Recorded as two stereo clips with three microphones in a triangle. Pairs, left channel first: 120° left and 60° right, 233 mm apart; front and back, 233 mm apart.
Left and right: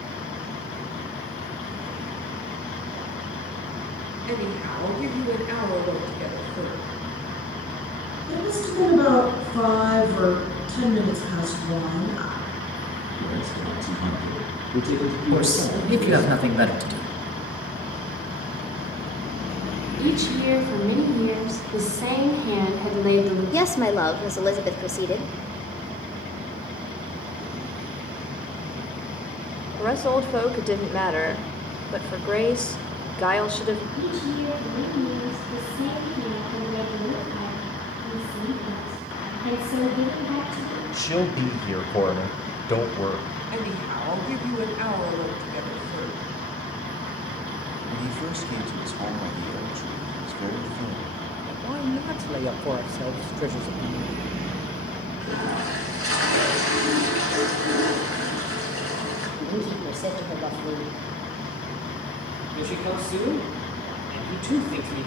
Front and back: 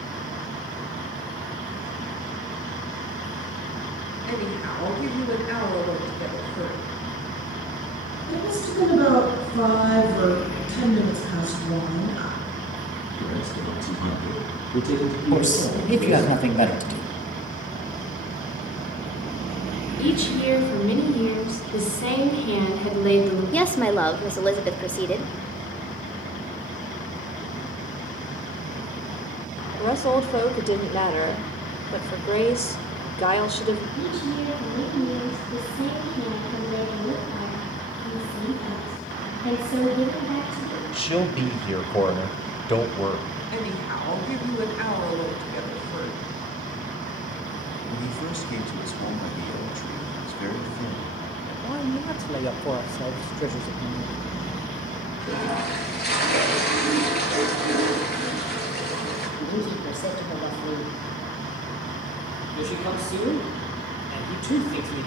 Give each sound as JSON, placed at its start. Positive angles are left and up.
{"t": 4.3, "sound": "a woman speaking", "azimuth_deg": -10, "distance_m": 5.0}
{"t": 8.3, "sound": "a woman speaking", "azimuth_deg": 35, "distance_m": 5.5}
{"t": 13.2, "sound": "a man speaking", "azimuth_deg": 0, "distance_m": 2.5}
{"t": 15.3, "sound": "a man speaking", "azimuth_deg": -50, "distance_m": 2.0}
{"t": 20.0, "sound": "a woman speaking", "azimuth_deg": 15, "distance_m": 3.0}
{"t": 23.5, "sound": "a woman speaking", "azimuth_deg": 70, "distance_m": 0.8}
{"t": 29.8, "sound": "a woman speaking", "azimuth_deg": 40, "distance_m": 0.9}
{"t": 34.0, "sound": "a woman speaking", "azimuth_deg": -30, "distance_m": 5.0}
{"t": 40.9, "sound": "a man speaking", "azimuth_deg": 55, "distance_m": 1.3}
{"t": 43.5, "sound": "a woman speaking", "azimuth_deg": -15, "distance_m": 2.5}
{"t": 47.9, "sound": "a man speaking", "azimuth_deg": 0, "distance_m": 1.6}
{"t": 51.6, "sound": "a man speaking", "azimuth_deg": -30, "distance_m": 0.8}
{"t": 55.2, "sound": "a toilet flushing", "azimuth_deg": -45, "distance_m": 3.5}
{"t": 59.4, "sound": "a woman speaking", "azimuth_deg": -5, "distance_m": 1.5}
{"t": 62.5, "sound": "a man speaking", "azimuth_deg": -5, "distance_m": 7.5}